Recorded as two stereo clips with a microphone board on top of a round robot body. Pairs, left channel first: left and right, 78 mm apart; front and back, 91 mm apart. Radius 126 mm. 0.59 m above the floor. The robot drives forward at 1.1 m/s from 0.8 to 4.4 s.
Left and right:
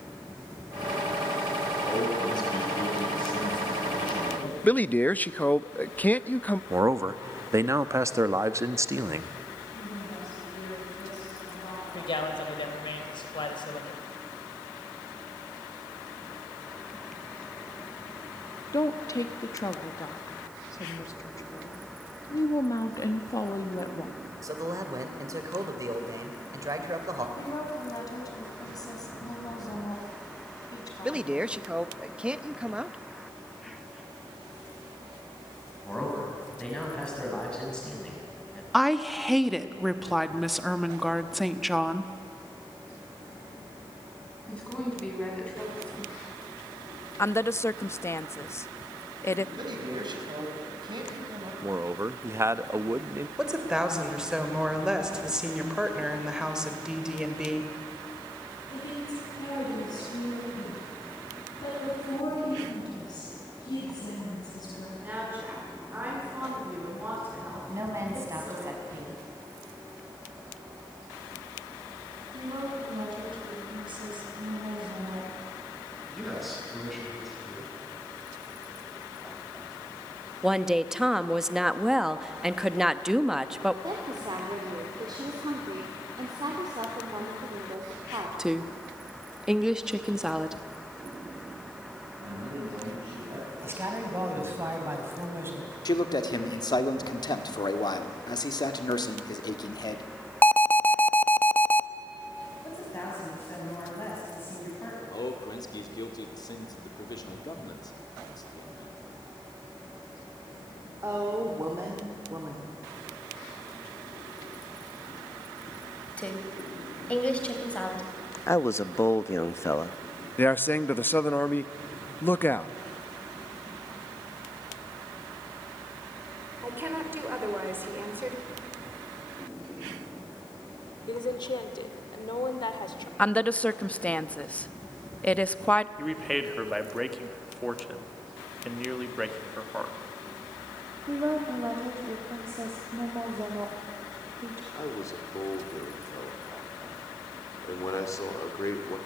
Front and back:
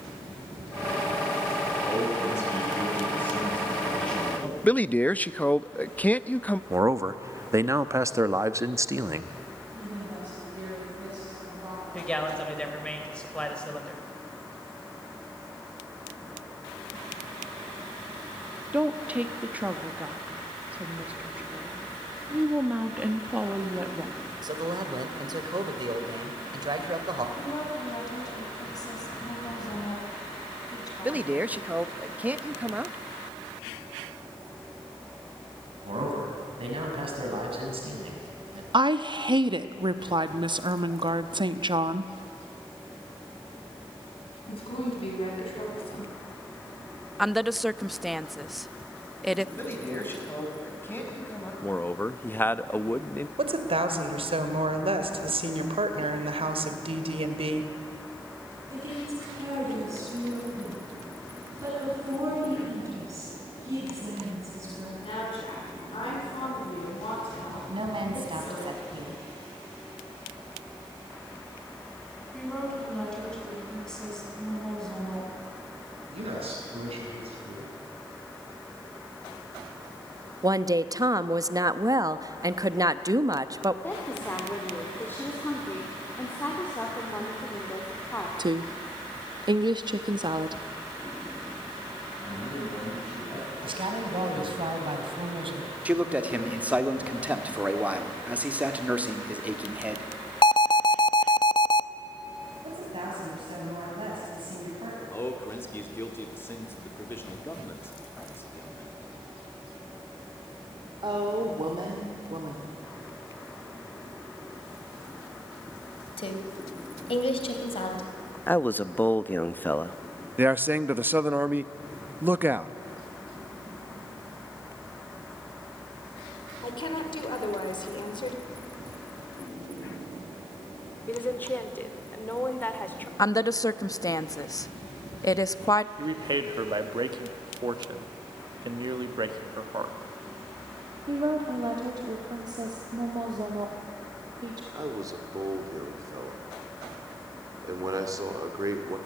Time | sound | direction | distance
1.8 | a man speaking | 60° left | 7 m
4.6 | a man speaking | 50° left | 0.6 m
6.7 | a man speaking | 130° right | 0.9 m
9.8 | a woman speaking | 110° left | 7 m
11.9 | a man speaking | 80° left | 3.5 m
18.7 | a woman speaking | 110° left | 1.4 m
24.4 | a man speaking | 140° right | 2.5 m
27.4 | a woman speaking | 50° left | 5.5 m
31.0 | a man speaking | 145° right | 0.8 m
35.8 | a man speaking | 170° left | 6.5 m
38.7 | a woman speaking | straight behind | 1.0 m
44.5 | a woman speaking | 15° left | 6.5 m
47.2 | a woman speaking | 90° left | 0.6 m
49.5 | a man speaking | 65° right | 4.5 m
51.6 | a man speaking | 55° right | 0.6 m
53.4 | a woman speaking | 175° right | 2.5 m
58.7 | a woman speaking | 125° left | 9.5 m
65.0 | a woman speaking | 25° right | 8.5 m
67.7 | a woman speaking | 150° right | 4.5 m
72.3 | a woman speaking | 85° right | 7.5 m
76.1 | a man speaking | straight behind | 8 m
80.4 | a woman speaking | 175° right | 1.0 m
83.8 | a woman speaking | 65° right | 2.5 m
88.4 | a woman speaking | 175° right | 0.9 m
92.2 | a man speaking | 60° right | 6 m
93.6 | a man speaking | 155° right | 4 m
95.8 | a man speaking | 105° left | 2.0 m
100.4 | an alarm | 25° left | 0.6 m
102.6 | a woman speaking | 150° left | 4.5 m
105.1 | a man speaking | 65° left | 2 m
111.0 | a woman speaking | 150° right | 2.5 m
116.2 | a woman speaking | 15° left | 3.5 m
118.5 | a man speaking | 60° left | 0.7 m
120.4 | a man speaking | 130° left | 0.7 m
126.6 | a woman speaking | 30° right | 3 m
131.1 | a woman speaking | 70° left | 1.9 m
133.2 | a woman speaking | 25° left | 0.9 m
136.0 | a man speaking | 175° left | 1.6 m
141.1 | a woman speaking | 150° right | 2 m
144.7 | a man speaking | 135° left | 2.5 m